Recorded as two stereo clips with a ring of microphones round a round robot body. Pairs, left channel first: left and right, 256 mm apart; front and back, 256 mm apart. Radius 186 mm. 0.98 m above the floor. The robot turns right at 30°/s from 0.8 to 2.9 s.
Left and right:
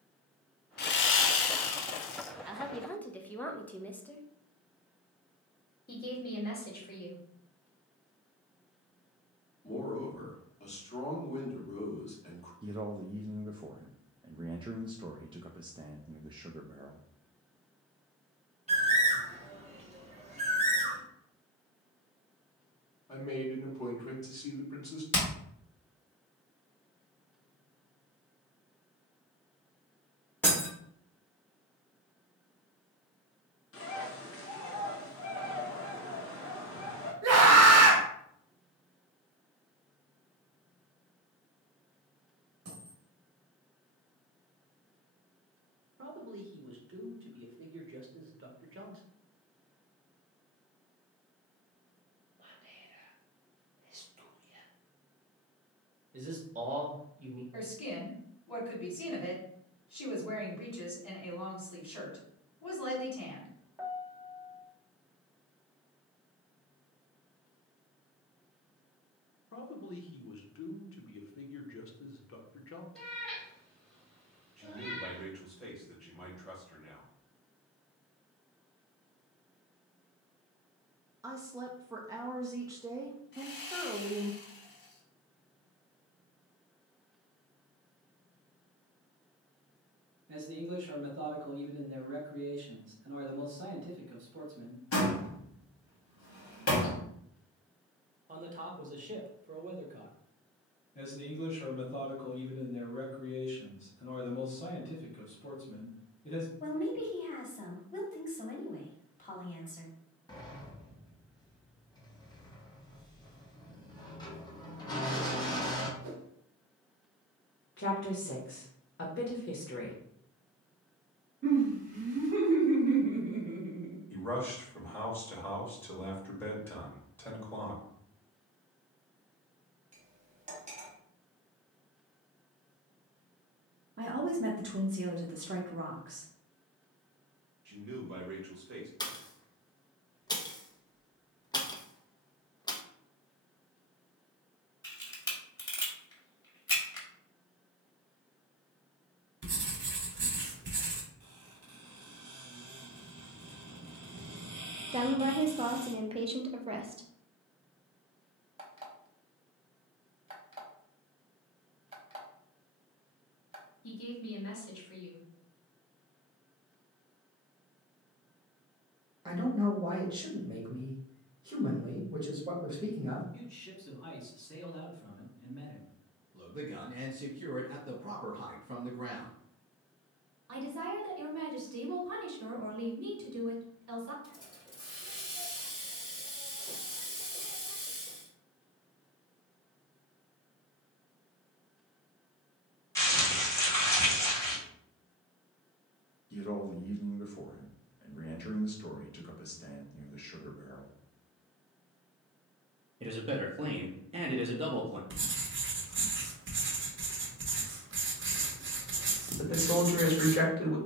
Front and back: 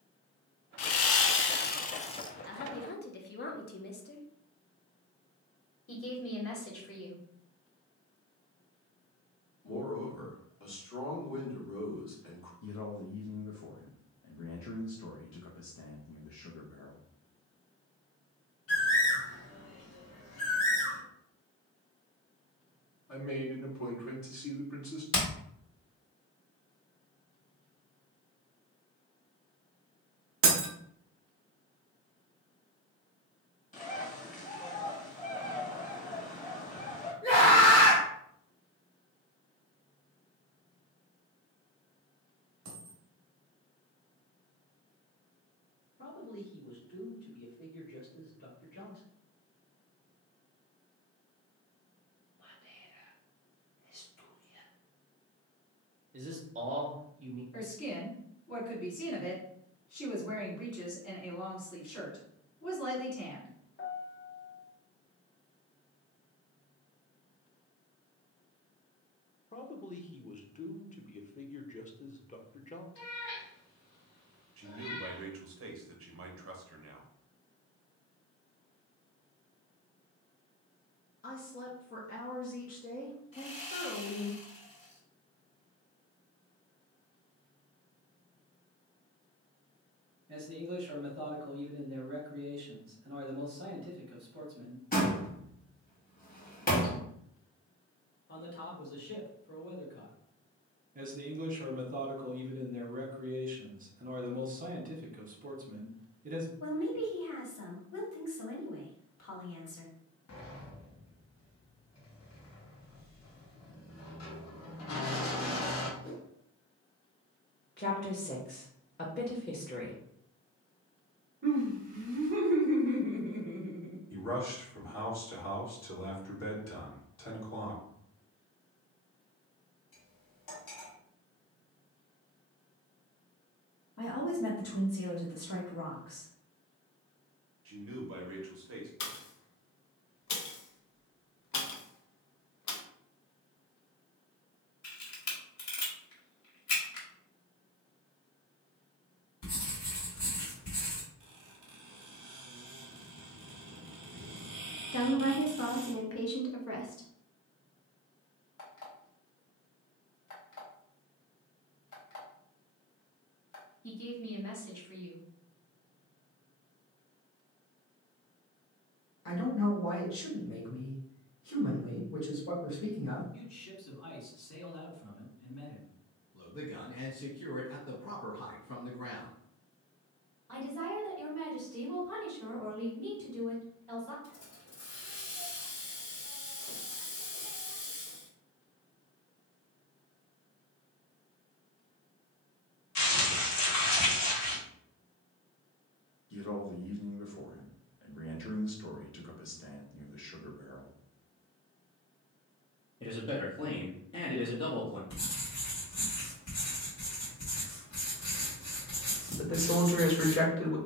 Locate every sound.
0.8 s sawing: 30° left, 0.6 m; by 2.3 s 80° left, 0.6 m
2.5 s a woman speaking: 5° right, 0.6 m; by 4.3 s 10° left, 0.6 m
5.9 s a woman speaking: 35° left, 1.6 m
9.6 s a man speaking: 30° left, 1.6 m
12.6 s a man speaking: 15° right, 0.5 m
18.7 s a bird: 25° right, 1.1 m
23.1 s a man speaking: 15° left, 1.6 m
25.1 s hammering: 45° left, 1.3 m
30.4 s breaking glass: 175° left, 0.6 m
33.7 s a bird: 60° left, 1.2 m
37.2 s a scream: 70° right, 1.1 m
42.6 s a dropped coin: 145° right, 0.7 m
46.0 s a man speaking: 55° right, 0.9 m
52.4 s whispering: 25° right, 1.1 m
56.1 s a man speaking: 135° right, 0.7 m
57.5 s a woman speaking: 20° left, 2.0 m
63.8 s a piano: 10° right, 0.5 m
69.5 s a man speaking: 60° left, 0.8 m
73.0 s a cat meowing: 5° left, 1.3 m
74.6 s a man speaking: straight behind, 0.9 m
81.2 s a woman speaking: 20° right, 0.6 m
83.3 s sawing: 55° left, 1.2 m
90.3 s a man speaking: 115° right, 0.9 m
94.9 s a door slam: 60° left, 1.4 m
98.3 s a man speaking: 40° right, 1.1 m
101.0 s a man speaking: 140° left, 1.0 m
106.6 s a woman speaking: 25° left, 1.7 m
110.3 s a sliding door: 15° left, 1.1 m
116.0 s a whoosh: 80° right, 1.0 m
117.8 s a woman speaking: 55° left, 1.2 m
121.4 s laughter: 135° right, 0.9 m
124.1 s a man speaking: 10° left, 1.6 m
129.9 s cutlery clinking: 25° right, 1.2 m
134.0 s a woman speaking: 40° right, 0.8 m
137.7 s a man speaking: 140° right, 0.6 m
139.0 s a pop: 15° left, 0.7 m
144.8 s a camera shutter: 10° left, 1.9 m
149.4 s writing: 45° right, 1.1 m
151.2 s a squeak: 140° right, 0.5 m
154.9 s a woman speaking: 25° right, 0.8 m
158.6 s an alarm clock: 20° right, 1.2 m
163.8 s a woman speaking: 60° left, 1.5 m
169.2 s a man speaking: 20° right, 1.3 m
173.3 s a man speaking: 10° left, 2 m
176.3 s a man speaking: 25° right, 1.3 m
180.5 s a woman speaking: 85° right, 1.0 m
184.2 s a hiss: 20° left, 1.6 m
192.9 s crumpling: 10° left, 1.5 m
196.3 s a man speaking: 40° left, 1.2 m
203.0 s a man speaking: 50° right, 0.8 m
205.1 s writing: 45° right, 0.8 m
209.4 s a woman speaking: 40° left, 1.7 m